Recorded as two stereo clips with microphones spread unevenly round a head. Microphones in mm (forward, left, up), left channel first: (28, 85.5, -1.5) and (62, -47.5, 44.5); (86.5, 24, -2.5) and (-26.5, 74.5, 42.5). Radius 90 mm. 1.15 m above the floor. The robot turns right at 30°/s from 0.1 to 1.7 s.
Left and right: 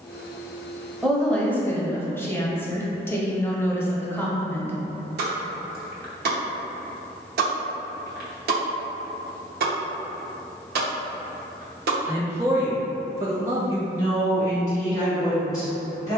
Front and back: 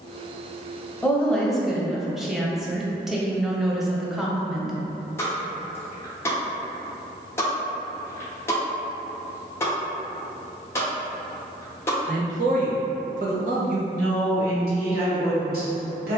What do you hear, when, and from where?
1.0 s a woman speaking: 30° left, 0.8 m; by 4.8 s 50° left, 0.8 m
5.2 s a pop: 80° right, 0.8 m
12.1 s a man speaking: 155° right, 0.5 m
13.9 s a woman speaking: 170° left, 1.5 m